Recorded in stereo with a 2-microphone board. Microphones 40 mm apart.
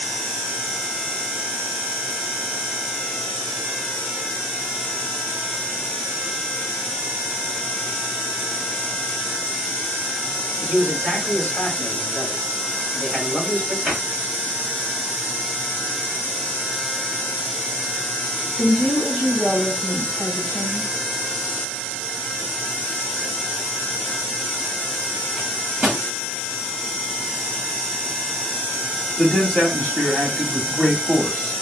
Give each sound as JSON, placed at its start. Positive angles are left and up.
{"t": 10.6, "sound": "a man speaking", "side_deg": 20, "distance_m": 1.6}
{"t": 13.9, "sound": "a cupboard door", "side_deg": -15, "distance_m": 1.4}
{"t": 18.6, "sound": "a woman speaking", "side_deg": 15, "distance_m": 1.4}
{"t": 25.4, "sound": "a microwave", "side_deg": -25, "distance_m": 0.8}
{"t": 29.2, "sound": "a man speaking", "side_deg": 35, "distance_m": 1.3}